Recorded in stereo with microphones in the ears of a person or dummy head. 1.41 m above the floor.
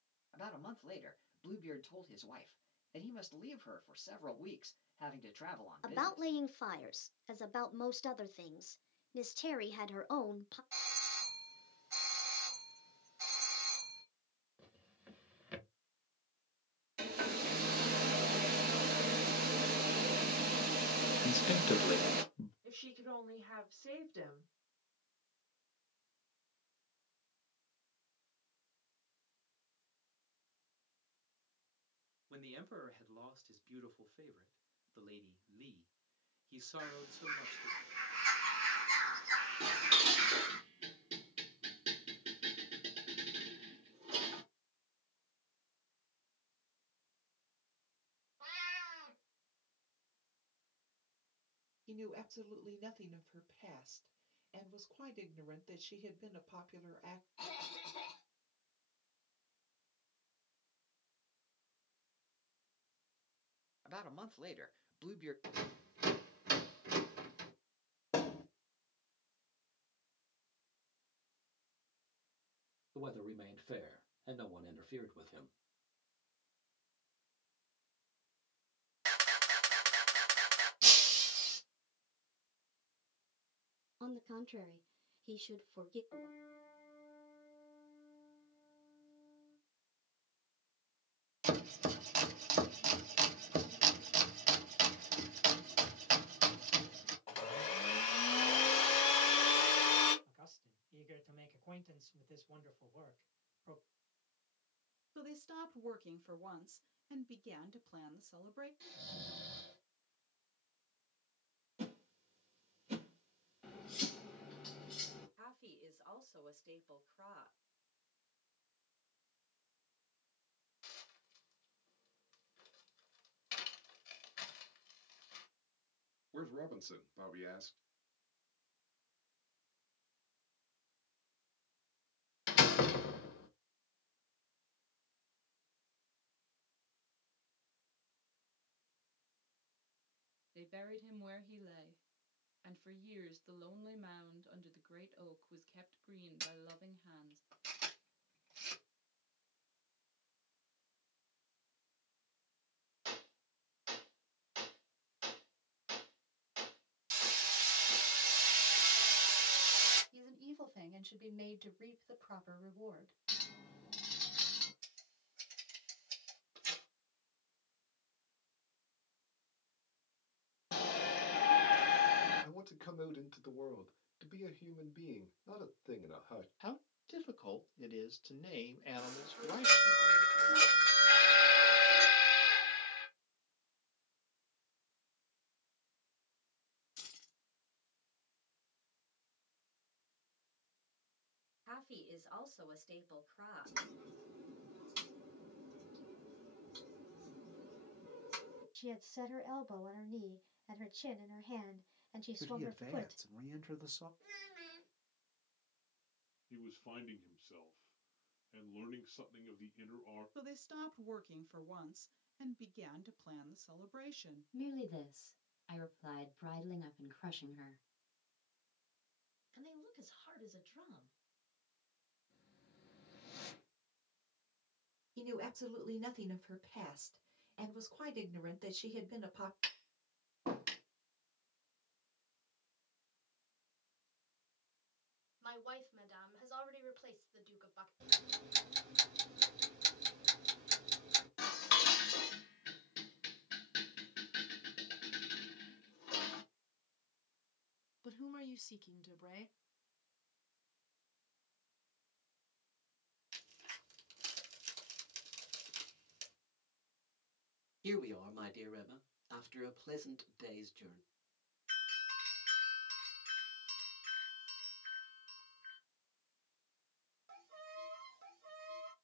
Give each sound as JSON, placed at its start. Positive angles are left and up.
{"t": 0.3, "sound": "a man speaking", "side_deg": 40, "distance_m": 1.1}
{"t": 5.8, "sound": "a woman speaking", "side_deg": 60, "distance_m": 0.5}
{"t": 10.7, "sound": "a doorbell", "side_deg": -15, "distance_m": 1.1}
{"t": 14.6, "sound": "a drawer", "side_deg": -5, "distance_m": 0.9}
{"t": 17.0, "sound": "a hair dryer", "side_deg": -45, "distance_m": 0.6}
{"t": 21.2, "sound": "a man speaking", "side_deg": 45, "distance_m": 0.8}
{"t": 22.6, "sound": "a woman speaking", "side_deg": -80, "distance_m": 2.0}
{"t": 32.3, "sound": "a man speaking", "side_deg": -75, "distance_m": 1.0}
{"t": 36.8, "sound": "a bird", "side_deg": -80, "distance_m": 1.0}
{"t": 39.6, "sound": "dishes clattering", "side_deg": -40, "distance_m": 2.0}
{"t": 48.4, "sound": "a cat meowing", "side_deg": -45, "distance_m": 2.0}
{"t": 51.9, "sound": "a woman speaking", "side_deg": -40, "distance_m": 2.0}
{"t": 57.4, "sound": "a cough", "side_deg": 35, "distance_m": 1.1}
{"t": 63.9, "sound": "a man speaking", "side_deg": -5, "distance_m": 0.6}
{"t": 65.4, "sound": "a rattle", "side_deg": -60, "distance_m": 2.0}
{"t": 68.1, "sound": "a thud", "side_deg": 20, "distance_m": 1.4}
{"t": 73.0, "sound": "a man speaking", "side_deg": -25, "distance_m": 0.7}
{"t": 79.0, "sound": "a camera shutter", "side_deg": -65, "distance_m": 0.6}
{"t": 80.8, "sound": "breaking glass", "side_deg": -45, "distance_m": 1.7}
{"t": 84.0, "sound": "a woman speaking", "side_deg": -35, "distance_m": 1.6}
{"t": 86.1, "sound": "a piano", "side_deg": 30, "distance_m": 1.5}
{"t": 91.4, "sound": "chopping", "side_deg": -45, "distance_m": 0.7}
{"t": 97.3, "sound": "a blender", "side_deg": 35, "distance_m": 1.5}
{"t": 100.2, "sound": "a man speaking", "side_deg": -50, "distance_m": 2.0}
{"t": 105.2, "sound": "a woman speaking", "side_deg": -80, "distance_m": 1.1}
{"t": 108.8, "sound": "snoring", "side_deg": -70, "distance_m": 2.0}
{"t": 111.8, "sound": "a whoosh", "side_deg": -40, "distance_m": 1.2}
{"t": 113.6, "sound": "cutlery clinking", "side_deg": 5, "distance_m": 1.2}
{"t": 115.4, "sound": "a woman speaking", "side_deg": -85, "distance_m": 1.9}
{"t": 120.8, "sound": "dishes clattering", "side_deg": 60, "distance_m": 0.9}
{"t": 126.3, "sound": "a man speaking", "side_deg": -65, "distance_m": 1.5}
{"t": 132.5, "sound": "a door slam", "side_deg": 75, "distance_m": 1.0}
{"t": 140.6, "sound": "a woman speaking", "side_deg": -60, "distance_m": 1.0}
{"t": 146.4, "sound": "a camera shutter", "side_deg": -60, "distance_m": 1.7}
{"t": 153.1, "sound": "a gunshot", "side_deg": -40, "distance_m": 1.8}
{"t": 157.1, "sound": "hammering", "side_deg": -50, "distance_m": 1.6}
{"t": 160.1, "sound": "a woman speaking", "side_deg": -60, "distance_m": 2.0}
{"t": 163.3, "sound": "a clink", "side_deg": 10, "distance_m": 1.3}
{"t": 164.8, "sound": "scissors", "side_deg": -65, "distance_m": 1.7}
{"t": 166.6, "sound": "tearing paper", "side_deg": -60, "distance_m": 1.9}
{"t": 170.7, "sound": "a shout", "side_deg": 60, "distance_m": 1.1}
{"t": 172.4, "sound": "a man speaking", "side_deg": 40, "distance_m": 1.3}
{"t": 176.6, "sound": "a man speaking", "side_deg": 35, "distance_m": 0.8}
{"t": 179.0, "sound": "a chime", "side_deg": -65, "distance_m": 2.5}
{"t": 181.1, "sound": "an alarm", "side_deg": 20, "distance_m": 0.9}
{"t": 187.0, "sound": "keys jangling", "side_deg": 50, "distance_m": 1.4}
{"t": 191.7, "sound": "a woman speaking", "side_deg": -85, "distance_m": 1.5}
{"t": 193.7, "sound": "a pop", "side_deg": -60, "distance_m": 2.0}
{"t": 198.8, "sound": "a woman speaking", "side_deg": -25, "distance_m": 1.2}
{"t": 202.4, "sound": "a man speaking", "side_deg": -10, "distance_m": 0.5}
{"t": 204.2, "sound": "a child speaking", "side_deg": -75, "distance_m": 1.4}
{"t": 206.5, "sound": "a man speaking", "side_deg": 50, "distance_m": 0.8}
{"t": 210.3, "sound": "a woman speaking", "side_deg": -75, "distance_m": 0.6}
{"t": 214.5, "sound": "a woman speaking", "side_deg": 70, "distance_m": 1.4}
{"t": 219.5, "sound": "a woman speaking", "side_deg": -45, "distance_m": 2.5}
{"t": 222.3, "sound": "a whoosh", "side_deg": 50, "distance_m": 0.7}
{"t": 225.2, "sound": "a woman speaking", "side_deg": -75, "distance_m": 1.2}
{"t": 229.6, "sound": "tapping", "side_deg": -60, "distance_m": 2.5}
{"t": 235.4, "sound": "a woman speaking", "side_deg": -85, "distance_m": 2.0}
{"t": 238.0, "sound": "ticking", "side_deg": -50, "distance_m": 2.5}
{"t": 241.4, "sound": "dishes clattering", "side_deg": 65, "distance_m": 1.2}
{"t": 248.0, "sound": "a woman speaking", "side_deg": 70, "distance_m": 1.1}
{"t": 253.3, "sound": "a crack", "side_deg": -45, "distance_m": 2.0}
{"t": 257.8, "sound": "a man speaking", "side_deg": -60, "distance_m": 1.7}
{"t": 261.7, "sound": "a doorbell", "side_deg": -40, "distance_m": 1.3}
{"t": 267.3, "sound": "a violin", "side_deg": -55, "distance_m": 0.7}